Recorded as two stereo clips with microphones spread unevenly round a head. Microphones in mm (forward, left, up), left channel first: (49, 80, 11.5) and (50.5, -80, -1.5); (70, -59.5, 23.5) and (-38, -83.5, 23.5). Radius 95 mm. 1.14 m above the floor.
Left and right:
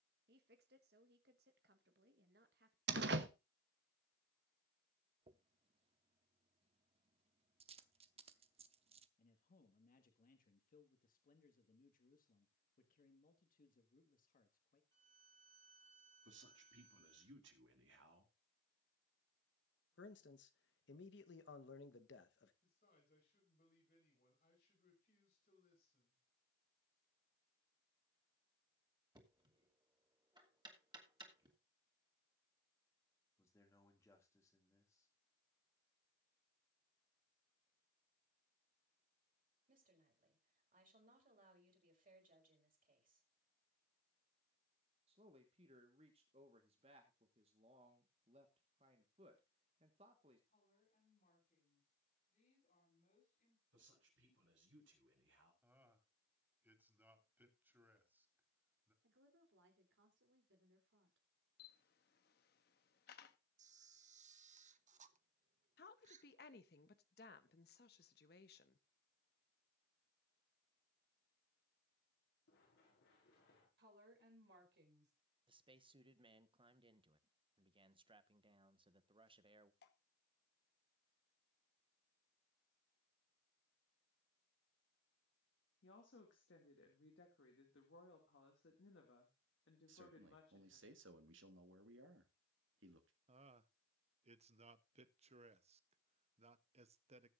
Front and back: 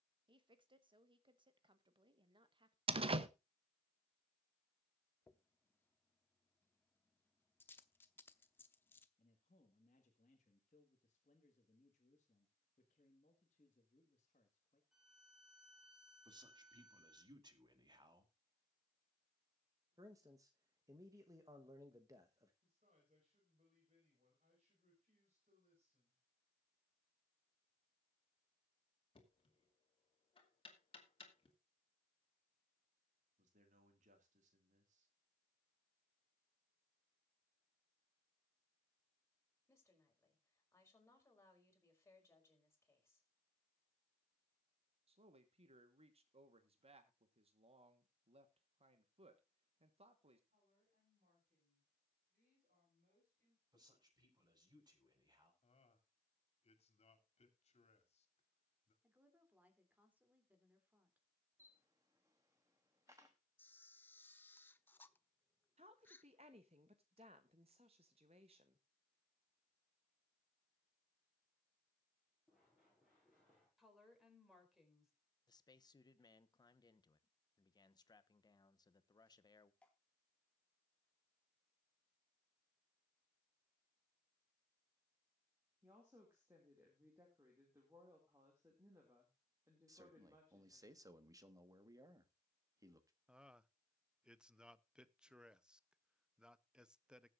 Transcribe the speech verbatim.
He fixed it so he could sit comfortably and not have to. And at home, a magic lantern filled with the splendors of the New Jerusalem would carry multitudes of rootless hearts quite... For such people as you two, anyhow. For instance, immediately on learning the death of... Besides, I shouldn't believe anyone. I should refuse to listen. Was there no injustice in this? Mister Knightley, I shall not allow you to be a fair judge in this case. Slowly, Peter reached over his back with his long left hind foot and thoughtfully... Color and marketing. These are most... For such people as you two, anyhow. Ah, it's not picturesque. The glitter of life had constantly been in their front. How could it be anything but damp in such a situation? Color and markings. The space-suited man climbed into it and began strapping down so that the rush of air... He also extended and redecorated the royal palace at Nineveh and devoted Certainly. much... Only say so and we shall know where we are. He looked... Ah, it's not picturesque, not aesthetic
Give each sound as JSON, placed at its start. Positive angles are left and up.
{"t": 0.3, "sound": "a woman speaking", "azimuth_deg": -125, "distance_m": 1.3}
{"t": 2.9, "sound": "a door slam", "azimuth_deg": -130, "distance_m": 0.8}
{"t": 5.3, "sound": "a dropped coin", "azimuth_deg": -50, "distance_m": 0.8}
{"t": 9.2, "sound": "a man speaking", "azimuth_deg": 55, "distance_m": 1.6}
{"t": 14.9, "sound": "a violin", "azimuth_deg": -80, "distance_m": 3.0}
{"t": 16.2, "sound": "a man speaking", "azimuth_deg": -115, "distance_m": 2.0}
{"t": 20.0, "sound": "a man speaking", "azimuth_deg": 120, "distance_m": 1.1}
{"t": 22.6, "sound": "a man speaking", "azimuth_deg": 140, "distance_m": 5.0}
{"t": 29.1, "sound": "knocking", "azimuth_deg": -25, "distance_m": 2.5}
{"t": 33.4, "sound": "a man speaking", "azimuth_deg": 170, "distance_m": 2.0}
{"t": 39.7, "sound": "a woman speaking", "azimuth_deg": -55, "distance_m": 5.0}
{"t": 45.1, "sound": "a man speaking", "azimuth_deg": -145, "distance_m": 1.3}
{"t": 50.5, "sound": "a woman speaking", "azimuth_deg": 140, "distance_m": 7.5}
{"t": 53.7, "sound": "a man speaking", "azimuth_deg": -115, "distance_m": 6.5}
{"t": 55.6, "sound": "a man speaking", "azimuth_deg": -10, "distance_m": 3.0}
{"t": 59.0, "sound": "a woman speaking", "azimuth_deg": -90, "distance_m": 3.5}
{"t": 61.6, "sound": "a camera shutter", "azimuth_deg": 115, "distance_m": 0.8}
{"t": 63.6, "sound": "a camera shutter", "azimuth_deg": -60, "distance_m": 0.8}
{"t": 65.8, "sound": "a woman speaking", "azimuth_deg": 135, "distance_m": 0.9}
{"t": 72.5, "sound": "running footsteps", "azimuth_deg": 105, "distance_m": 6.0}
{"t": 73.8, "sound": "a woman speaking", "azimuth_deg": -80, "distance_m": 5.0}
{"t": 75.5, "sound": "a man speaking", "azimuth_deg": -35, "distance_m": 1.1}
{"t": 79.8, "sound": "dripping", "azimuth_deg": 95, "distance_m": 1.0}
{"t": 85.8, "sound": "a woman speaking", "azimuth_deg": 120, "distance_m": 2.0}
{"t": 89.9, "sound": "a man speaking", "azimuth_deg": -110, "distance_m": 1.6}
{"t": 93.3, "sound": "a man speaking", "azimuth_deg": -90, "distance_m": 0.8}